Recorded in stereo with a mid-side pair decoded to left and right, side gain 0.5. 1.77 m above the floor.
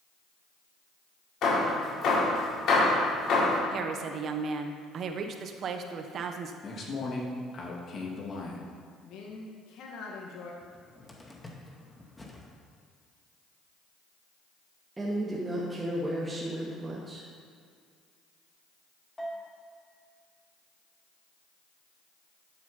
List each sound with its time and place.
1.4 s hammering: 60° left, 5 m
3.7 s a woman speaking: 55° right, 1.4 m
6.6 s a man speaking: 45° left, 3.5 m
9.0 s a man speaking: 65° left, 2.5 m
10.6 s a cupboard door: 10° left, 2 m
15.0 s a woman speaking: 20° right, 2 m
19.2 s a bell: 10° left, 3 m